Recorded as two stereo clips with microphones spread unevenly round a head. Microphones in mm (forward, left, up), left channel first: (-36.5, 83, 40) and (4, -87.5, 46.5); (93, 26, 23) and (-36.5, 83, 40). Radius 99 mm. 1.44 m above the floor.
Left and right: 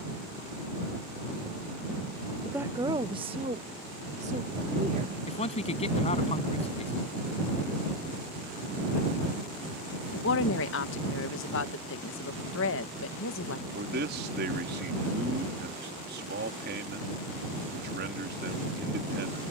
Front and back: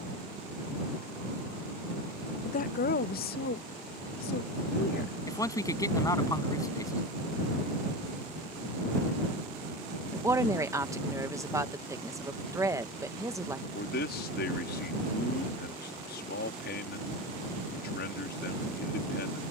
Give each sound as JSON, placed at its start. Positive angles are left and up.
{"t": 2.5, "sound": "a woman speaking", "azimuth_deg": 10}
{"t": 5.3, "sound": "a man speaking", "azimuth_deg": 45}
{"t": 10.1, "sound": "a woman speaking", "azimuth_deg": 90}
{"t": 13.7, "sound": "a man speaking", "azimuth_deg": -40}